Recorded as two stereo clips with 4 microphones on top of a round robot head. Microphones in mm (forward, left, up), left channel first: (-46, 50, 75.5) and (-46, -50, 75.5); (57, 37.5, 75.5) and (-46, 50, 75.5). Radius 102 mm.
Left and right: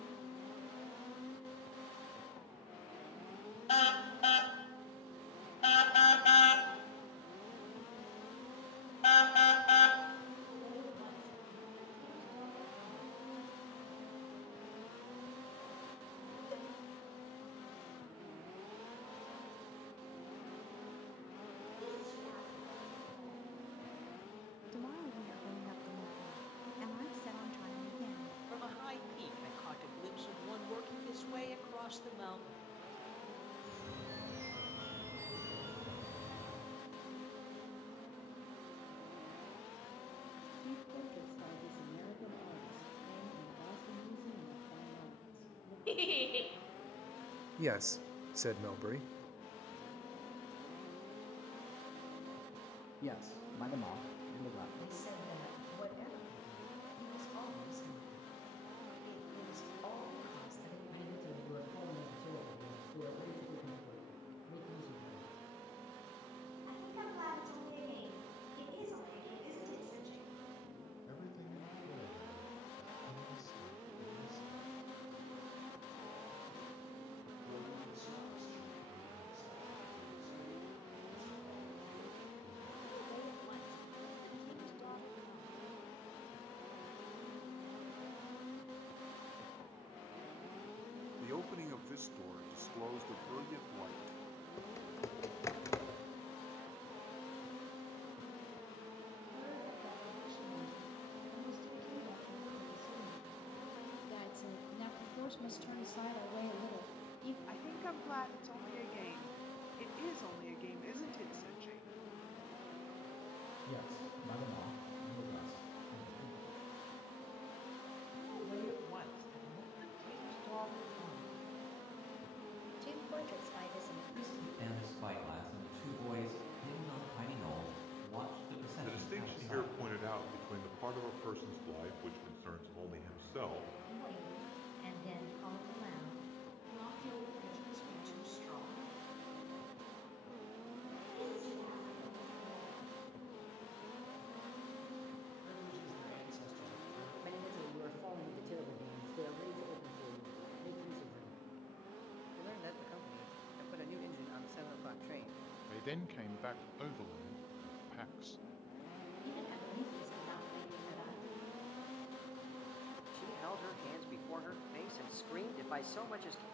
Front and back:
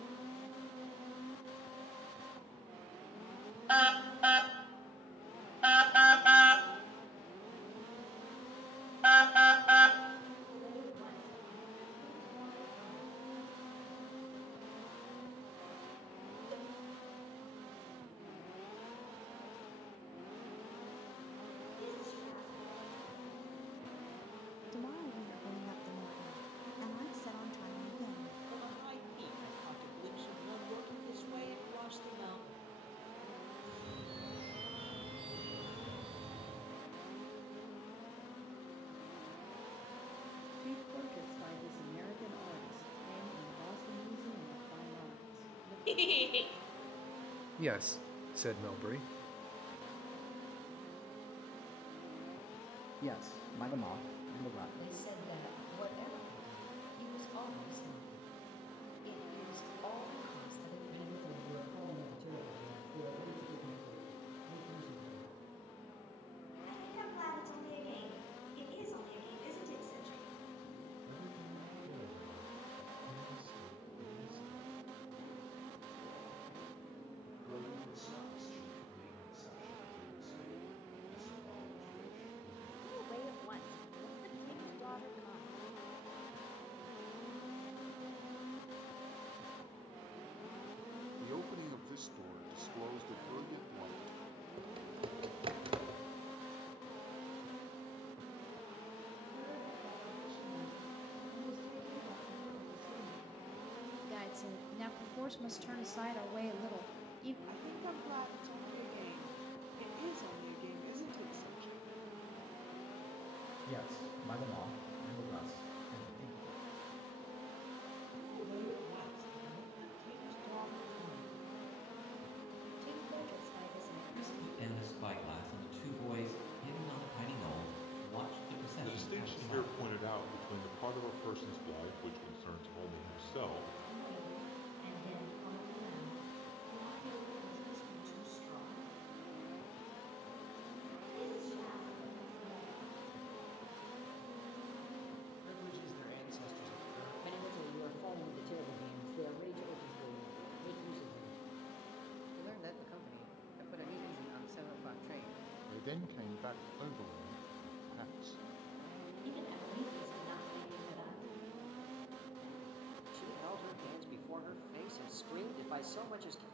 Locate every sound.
3.7 s a car horn: 95° left, 2 m
10.3 s a woman speaking: 115° right, 6 m
16.5 s a cowbell: 155° left, 1.1 m
21.8 s a woman speaking: straight ahead, 4 m
24.7 s a woman speaking: 15° left, 1.1 m
28.5 s a man speaking: 175° right, 2.5 m
33.6 s a phone ringing: 155° right, 1.8 m
40.6 s a woman speaking: 90° left, 1.7 m
45.9 s a giggle: 10° left, 1.4 m
47.6 s a man speaking: 120° right, 0.7 m
53.0 s a man speaking: 40° left, 1.1 m
54.8 s a woman speaking: 30° left, 3.5 m
60.9 s a man speaking: 140° left, 7 m
66.7 s a woman speaking: 35° right, 6.5 m
71.1 s a man speaking: 145° left, 3 m
77.4 s a man speaking: 95° right, 9.5 m
82.8 s a woman speaking: 65° left, 1.6 m
91.2 s a man speaking: 155° right, 1.1 m
94.6 s typing on a keyboard: 145° left, 1.7 m
99.3 s a woman speaking: 135° right, 5 m
104.0 s a woman speaking: 85° left, 1.6 m
107.5 s a woman speaking: 165° left, 1.3 m
113.7 s a man speaking: 55° left, 3.5 m
118.2 s a woman speaking: 165° left, 5.5 m
122.8 s a woman speaking: straight behind, 2.5 m
124.1 s a man speaking: 25° right, 5 m
128.8 s a man speaking: 25° right, 2 m
133.9 s a woman speaking: 170° left, 5.5 m
136.7 s a woman speaking: 175° right, 7 m
141.1 s a woman speaking: 105° right, 4 m
145.3 s a man speaking: 35° left, 4 m
147.2 s a man speaking: 30° right, 2 m
152.4 s a man speaking: 140° right, 1.6 m
155.7 s a man speaking: straight behind, 0.8 m
159.2 s a woman speaking: 145° left, 7.5 m
163.1 s a man speaking: 165° left, 1.9 m